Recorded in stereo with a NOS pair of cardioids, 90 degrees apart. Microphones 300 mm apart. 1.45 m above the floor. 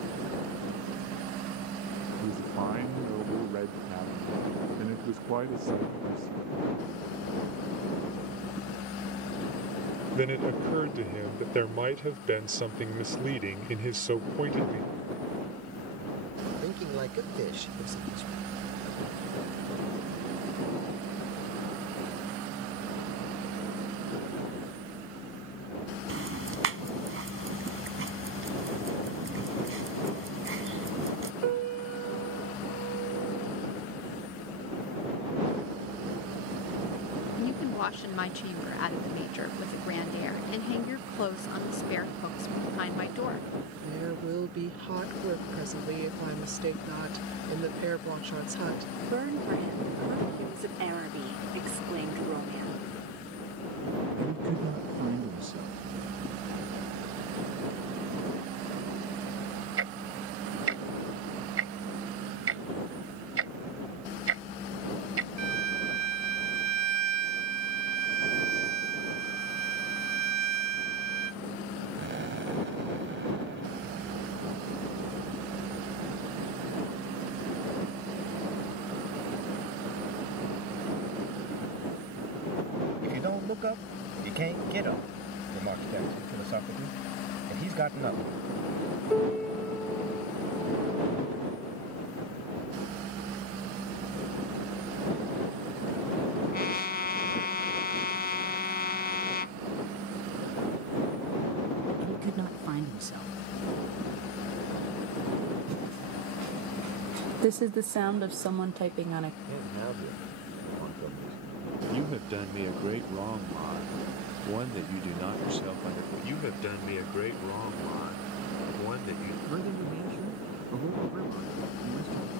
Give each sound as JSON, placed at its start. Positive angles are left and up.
{"t": 2.2, "sound": "a man speaking", "azimuth_deg": -60}
{"t": 10.2, "sound": "a man speaking", "azimuth_deg": -25}
{"t": 16.6, "sound": "a man speaking", "azimuth_deg": -65}
{"t": 26.1, "sound": "ticking", "azimuth_deg": -45}
{"t": 31.4, "sound": "a piano", "azimuth_deg": -60}
{"t": 37.4, "sound": "a woman speaking", "azimuth_deg": 45}
{"t": 43.8, "sound": "a woman speaking", "azimuth_deg": -50}
{"t": 49.0, "sound": "a woman speaking", "azimuth_deg": -45}
{"t": 54.2, "sound": "a man speaking", "azimuth_deg": -40}
{"t": 59.8, "sound": "ticking", "azimuth_deg": -45}
{"t": 65.4, "sound": "a violin", "azimuth_deg": -65}
{"t": 72.0, "sound": "an explosion", "azimuth_deg": -40}
{"t": 83.0, "sound": "a man speaking", "azimuth_deg": -30}
{"t": 89.1, "sound": "a piano", "azimuth_deg": 5}
{"t": 96.5, "sound": "a trumpet", "azimuth_deg": 30}
{"t": 102.0, "sound": "a man speaking", "azimuth_deg": -65}
{"t": 105.7, "sound": "typing on a keyboard", "azimuth_deg": -60}
{"t": 109.5, "sound": "a man speaking", "azimuth_deg": -70}
{"t": 111.8, "sound": "a man speaking", "azimuth_deg": -20}
{"t": 116.1, "sound": "a man speaking", "azimuth_deg": 65}
{"t": 119.5, "sound": "a man speaking", "azimuth_deg": -55}